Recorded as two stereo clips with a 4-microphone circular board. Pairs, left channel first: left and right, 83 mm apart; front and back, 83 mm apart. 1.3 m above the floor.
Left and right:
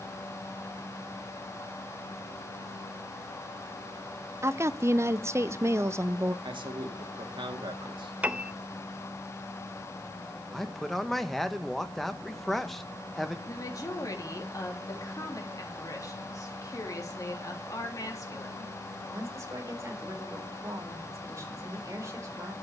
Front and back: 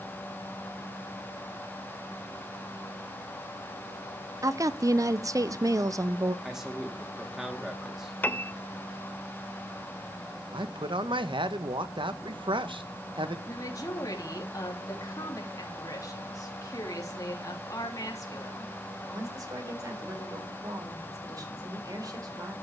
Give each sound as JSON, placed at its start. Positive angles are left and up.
{"t": 4.4, "sound": "a woman speaking", "azimuth_deg": -140, "distance_m": 0.6}
{"t": 6.5, "sound": "a man speaking", "azimuth_deg": -95, "distance_m": 3.0}
{"t": 8.2, "sound": "a piano", "azimuth_deg": -35, "distance_m": 0.6}
{"t": 10.5, "sound": "a man speaking", "azimuth_deg": 180, "distance_m": 1.2}
{"t": 13.5, "sound": "a woman speaking", "azimuth_deg": 45, "distance_m": 3.0}
{"t": 19.1, "sound": "a woman speaking", "azimuth_deg": -140, "distance_m": 4.0}